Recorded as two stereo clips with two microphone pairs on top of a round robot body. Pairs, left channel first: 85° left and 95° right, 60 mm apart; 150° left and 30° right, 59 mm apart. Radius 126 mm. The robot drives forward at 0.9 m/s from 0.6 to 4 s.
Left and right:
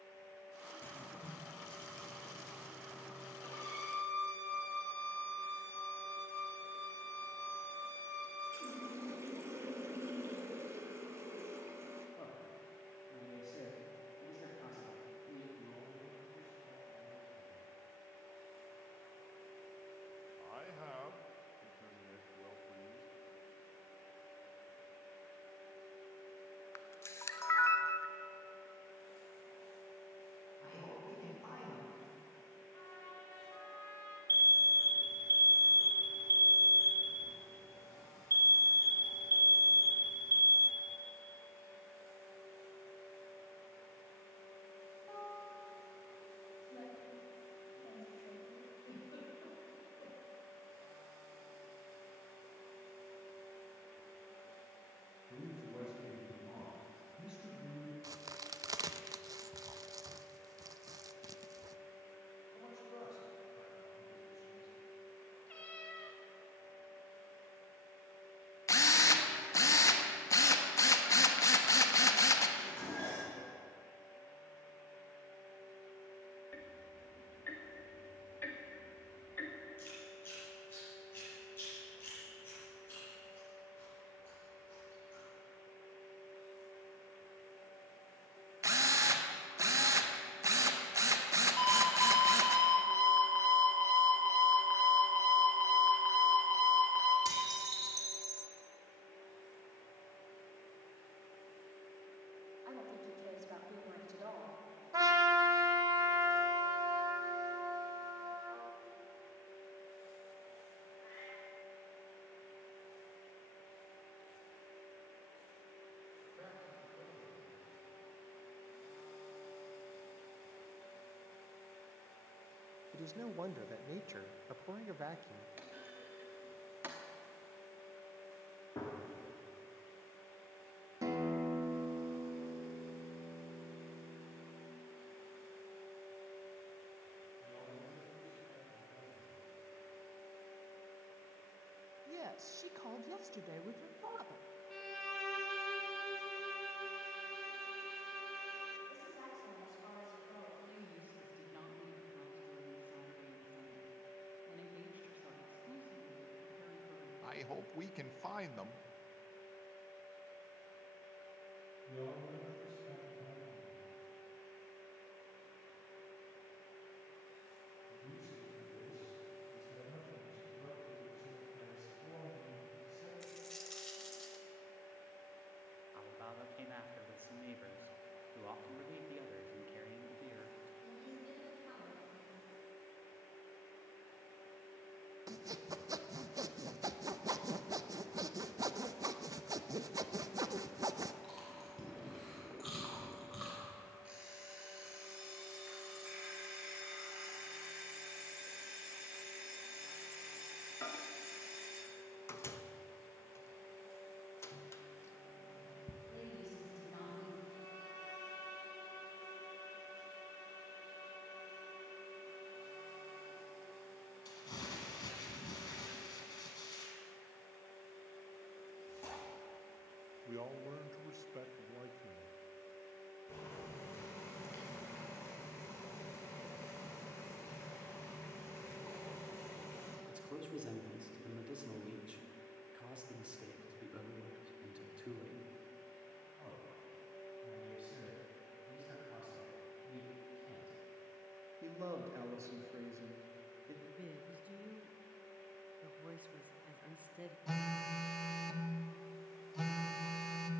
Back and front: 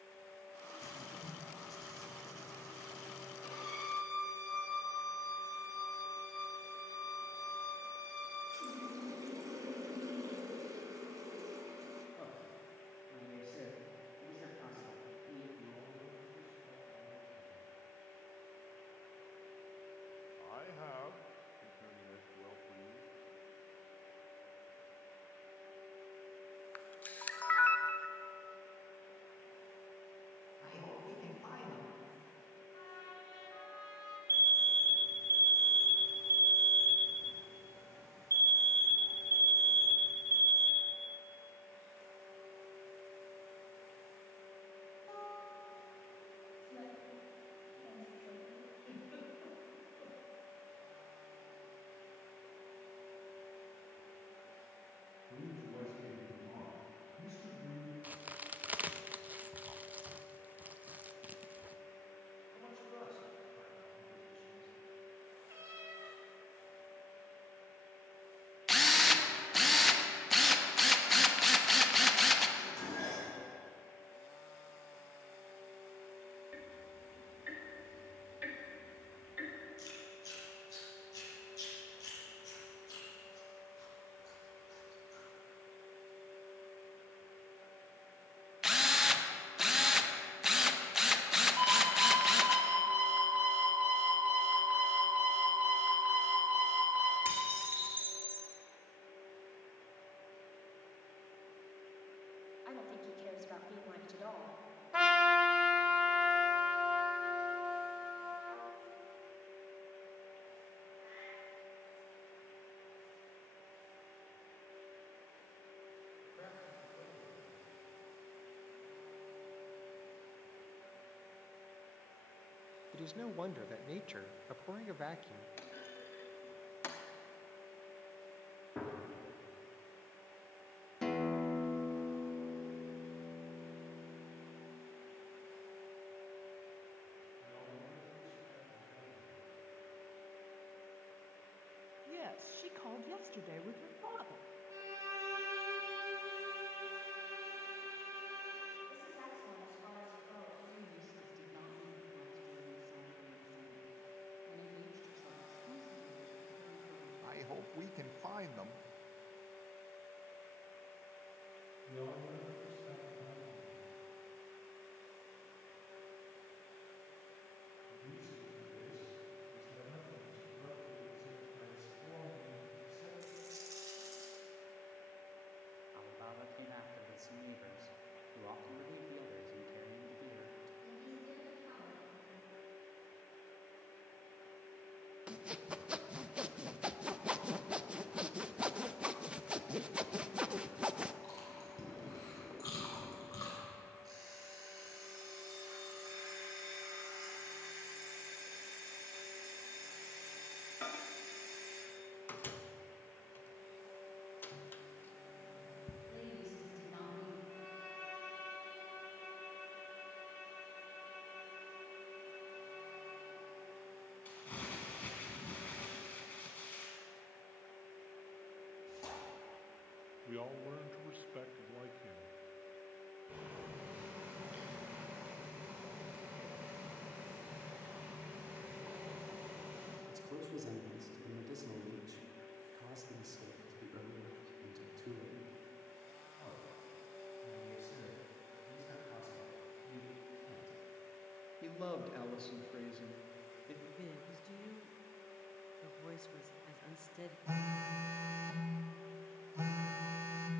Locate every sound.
0.8 s writing: 135° left, 1.6 m; by 3.3 s 160° left, 3.5 m
3.4 s a violin: 140° left, 3.5 m; by 8.7 s 145° left, 4 m
8.5 s a running tap: 50° right, 1.2 m
12.2 s a man speaking: 80° left, 2.5 m
15.5 s a man speaking: 35° left, 7 m
20.4 s a man speaking: straight behind, 0.9 m
26.8 s a camera shutter: 100° left, 1.0 m
30.6 s a man speaking: 125° left, 6 m
32.7 s a trumpet: 140° left, 3 m
34.3 s an alarm: 55° right, 2.5 m
45.1 s a guitar: 150° left, 3 m
46.6 s a woman speaking: 80° left, 6.5 m
48.8 s a giggle: 80° left, 4 m
55.3 s a man speaking: 25° right, 8 m
58.0 s a crack: 90° right, 0.7 m
62.5 s a man speaking: 75° left, 5.5 m
65.5 s a cat meowing: 10° left, 1.2 m
68.7 s a drill: 65° left, 1.5 m
72.6 s dishes clattering: 140° left, 5.5 m
76.5 s ticking: 30° left, 2 m
79.8 s chewing: 140° left, 7 m
88.6 s a drill: 115° right, 1.4 m
91.6 s an alarm clock: 30° left, 4 m
97.2 s dishes clattering: 80° right, 2 m
102.7 s a woman speaking: 125° right, 2.5 m
104.9 s a trumpet: 105° right, 1.4 m
111.0 s a cat meowing: 20° left, 4.5 m
116.2 s a man speaking: 170° right, 4 m
122.9 s a man speaking: 105° right, 0.6 m
125.6 s a clunk: 155° right, 0.9 m
128.8 s a gunshot: 70° left, 3 m
131.0 s a guitar: 130° right, 1.6 m
137.4 s a man speaking: 145° left, 7.5 m
142.1 s a woman speaking: 80° right, 0.7 m
144.7 s a violin: straight ahead, 2 m
148.9 s a woman speaking: 100° left, 5 m
150.6 s a woman speaking: 35° right, 1.8 m
157.2 s a man speaking: 5° right, 0.5 m
161.9 s a man speaking: 100° left, 4.5 m
167.9 s a man speaking: 115° left, 6.5 m
173.2 s a dropped coin: 5° right, 1.2 m
175.9 s a man speaking: 40° right, 1.2 m
180.8 s a woman speaking: straight ahead, 8 m
185.3 s sawing: 105° right, 0.6 m
191.2 s chewing: 170° left, 4 m
194.0 s an alarm clock: 25° right, 6.5 m
200.8 s a microwave: 105° left, 1.0 m
206.1 s a woman speaking: 120° left, 5.5 m
207.5 s a violin: 90° left, 6.5 m
214.2 s crumpling: 85° left, 1.9 m
218.9 s tearing paper: 135° left, 8 m
220.2 s a man speaking: 90° right, 0.7 m
223.3 s boiling: 35° left, 3 m
230.1 s a man speaking: 25° right, 1.8 m
236.4 s a man speaking: 170° right, 6 m
241.6 s a man speaking: 140° right, 1.6 m
243.8 s a woman speaking: 155° right, 1.0 m
247.5 s a phone buzzing: 5° left, 1.5 m